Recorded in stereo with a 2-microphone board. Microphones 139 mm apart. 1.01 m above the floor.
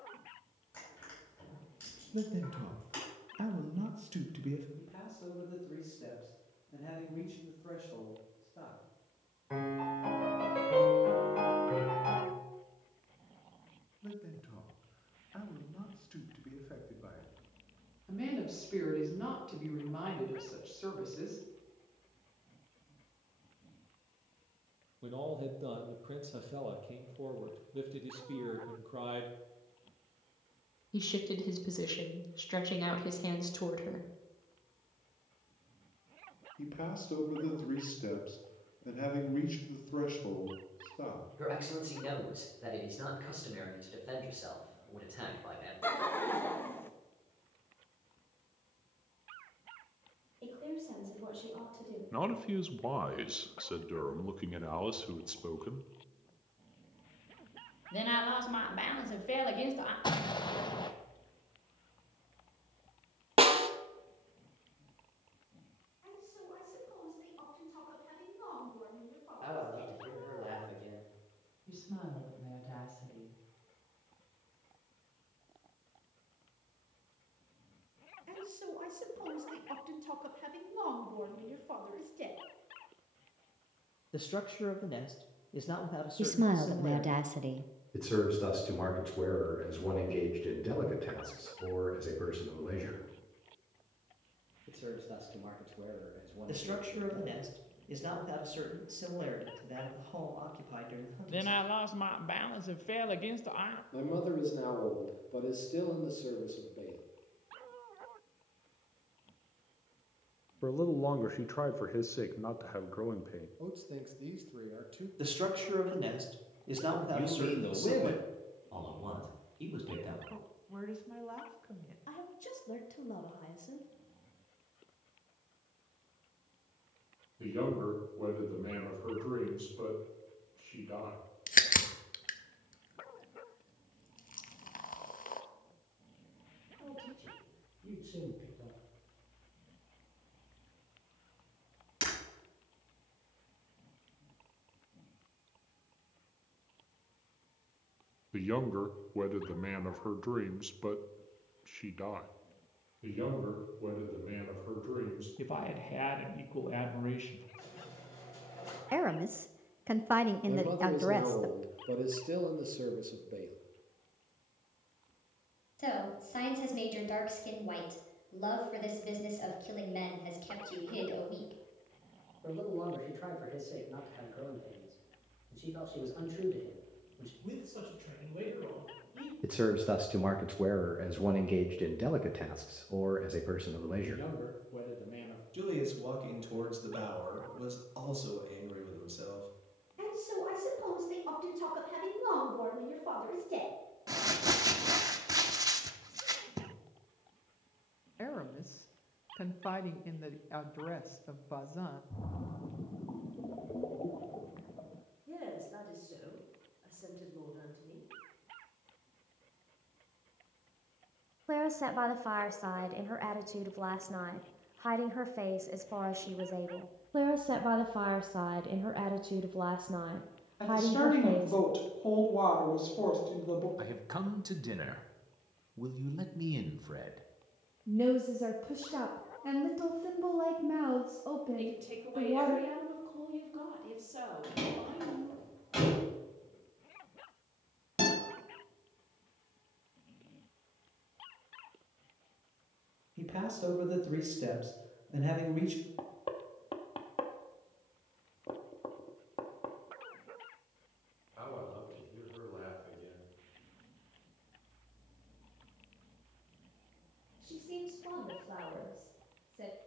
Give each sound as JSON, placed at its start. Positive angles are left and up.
{"t": 0.7, "sound": "crushing", "side_deg": 15, "distance_m": 6.0}
{"t": 2.1, "sound": "a man speaking", "side_deg": -55, "distance_m": 1.5}
{"t": 4.8, "sound": "a man speaking", "side_deg": 25, "distance_m": 3.0}
{"t": 9.5, "sound": "a piano", "side_deg": -10, "distance_m": 4.0}
{"t": 14.0, "sound": "a man speaking", "side_deg": 5, "distance_m": 1.9}
{"t": 18.1, "sound": "a woman speaking", "side_deg": -5, "distance_m": 3.0}
{"t": 25.0, "sound": "a man speaking", "side_deg": -45, "distance_m": 1.0}
{"t": 30.9, "sound": "a woman speaking", "side_deg": 30, "distance_m": 1.3}
{"t": 36.6, "sound": "a man speaking", "side_deg": 75, "distance_m": 1.8}
{"t": 41.4, "sound": "a man speaking", "side_deg": -10, "distance_m": 4.0}
{"t": 45.8, "sound": "laughter", "side_deg": 15, "distance_m": 0.8}
{"t": 50.4, "sound": "a woman speaking", "side_deg": -45, "distance_m": 4.0}
{"t": 52.1, "sound": "a man speaking", "side_deg": -5, "distance_m": 0.7}
{"t": 57.9, "sound": "a woman speaking", "side_deg": 60, "distance_m": 1.6}
{"t": 60.0, "sound": "an explosion", "side_deg": 35, "distance_m": 0.6}
{"t": 63.4, "sound": "a snare drum", "side_deg": -45, "distance_m": 0.7}
{"t": 66.0, "sound": "a woman speaking", "side_deg": 20, "distance_m": 5.0}
{"t": 69.4, "sound": "a man speaking", "side_deg": -50, "distance_m": 3.5}
{"t": 71.7, "sound": "a woman speaking", "side_deg": 15, "distance_m": 5.0}
{"t": 78.3, "sound": "a woman speaking", "side_deg": -70, "distance_m": 1.5}
{"t": 84.1, "sound": "a man speaking", "side_deg": 35, "distance_m": 0.6}
{"t": 86.2, "sound": "a woman speaking", "side_deg": -65, "distance_m": 0.7}
{"t": 87.9, "sound": "a man speaking", "side_deg": 5, "distance_m": 2.5}
{"t": 94.7, "sound": "a man speaking", "side_deg": -50, "distance_m": 1.3}
{"t": 96.5, "sound": "a man speaking", "side_deg": -65, "distance_m": 1.8}
{"t": 101.3, "sound": "a woman speaking", "side_deg": 65, "distance_m": 0.6}
{"t": 103.9, "sound": "a man speaking", "side_deg": 65, "distance_m": 2.0}
{"t": 110.6, "sound": "a man speaking", "side_deg": 20, "distance_m": 0.6}
{"t": 113.6, "sound": "a man speaking", "side_deg": -40, "distance_m": 1.1}
{"t": 115.2, "sound": "a man speaking", "side_deg": -40, "distance_m": 1.6}
{"t": 117.1, "sound": "a man speaking", "side_deg": 65, "distance_m": 1.2}
{"t": 118.7, "sound": "a man speaking", "side_deg": -45, "distance_m": 2.5}
{"t": 120.3, "sound": "a woman speaking", "side_deg": -5, "distance_m": 1.5}
{"t": 122.1, "sound": "a woman speaking", "side_deg": 65, "distance_m": 1.4}
{"t": 127.4, "sound": "a man speaking", "side_deg": -35, "distance_m": 5.5}
{"t": 131.5, "sound": "a crack", "side_deg": 80, "distance_m": 0.6}
{"t": 136.8, "sound": "a man speaking", "side_deg": -25, "distance_m": 3.0}
{"t": 142.0, "sound": "breaking glass", "side_deg": -40, "distance_m": 4.5}
{"t": 148.3, "sound": "a man speaking", "side_deg": -5, "distance_m": 0.5}
{"t": 153.0, "sound": "a man speaking", "side_deg": -60, "distance_m": 3.0}
{"t": 155.4, "sound": "a man speaking", "side_deg": 55, "distance_m": 0.8}
{"t": 157.6, "sound": "a squeak", "side_deg": 25, "distance_m": 3.0}
{"t": 158.9, "sound": "a woman speaking", "side_deg": -15, "distance_m": 0.6}
{"t": 160.5, "sound": "a man speaking", "side_deg": -80, "distance_m": 1.1}
{"t": 165.8, "sound": "a woman speaking", "side_deg": 75, "distance_m": 2.5}
{"t": 172.4, "sound": "a man speaking", "side_deg": -25, "distance_m": 4.0}
{"t": 177.4, "sound": "a man speaking", "side_deg": -65, "distance_m": 3.5}
{"t": 179.4, "sound": "a man speaking", "side_deg": -10, "distance_m": 0.7}
{"t": 184.1, "sound": "a man speaking", "side_deg": 55, "distance_m": 1.5}
{"t": 185.5, "sound": "a man speaking", "side_deg": -45, "distance_m": 2.0}
{"t": 190.0, "sound": "a woman speaking", "side_deg": -55, "distance_m": 3.5}
{"t": 194.1, "sound": "crumpling", "side_deg": -25, "distance_m": 0.7}
{"t": 198.2, "sound": "a woman speaking", "side_deg": 15, "distance_m": 0.7}
{"t": 202.1, "sound": "a splash", "side_deg": 35, "distance_m": 0.6}
{"t": 205.3, "sound": "a woman speaking", "side_deg": -15, "distance_m": 3.5}
{"t": 211.5, "sound": "a woman speaking", "side_deg": -20, "distance_m": 0.7}
{"t": 217.1, "sound": "a woman speaking", "side_deg": -35, "distance_m": 0.5}
{"t": 220.6, "sound": "a woman speaking", "side_deg": 35, "distance_m": 2.5}
{"t": 223.8, "sound": "a man speaking", "side_deg": -30, "distance_m": 0.8}
{"t": 227.9, "sound": "a woman speaking", "side_deg": -20, "distance_m": 1.1}
{"t": 231.6, "sound": "a woman speaking", "side_deg": -55, "distance_m": 2.5}
{"t": 234.4, "sound": "a door slam", "side_deg": 0, "distance_m": 5.5}
{"t": 238.0, "sound": "a guitar", "side_deg": -45, "distance_m": 2.5}
{"t": 243.2, "sound": "a man speaking", "side_deg": -60, "distance_m": 1.9}
{"t": 246.0, "sound": "knocking", "side_deg": 40, "distance_m": 0.8}
{"t": 251.4, "sound": "a man speaking", "side_deg": -25, "distance_m": 5.5}
{"t": 257.4, "sound": "a woman speaking", "side_deg": -70, "distance_m": 1.7}